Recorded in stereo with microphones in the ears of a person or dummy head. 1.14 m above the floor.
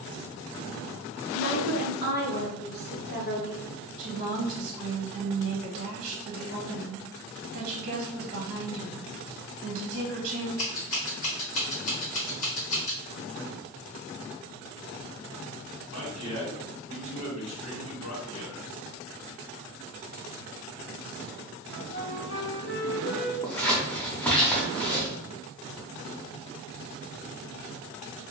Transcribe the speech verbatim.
How could I want to be Sister Beverly? She longed to swim and make a dash for the opening that she guessed was behind her, and to take her chance. Not yet. We two have extremely rough together.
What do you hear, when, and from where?
1.3 s a woman speaking: 45° left (ahead or behind), 0.8 m
4.0 s a woman speaking: 50° right (ahead or behind), 1.1 m
10.6 s scissors: 45° left (ahead or behind), 1.0 m
15.9 s a man speaking: 80° left, 1.5 m
21.7 s a flute: 50° left (ahead or behind), 0.7 m
23.4 s scissors: 5° left (ahead or behind), 0.6 m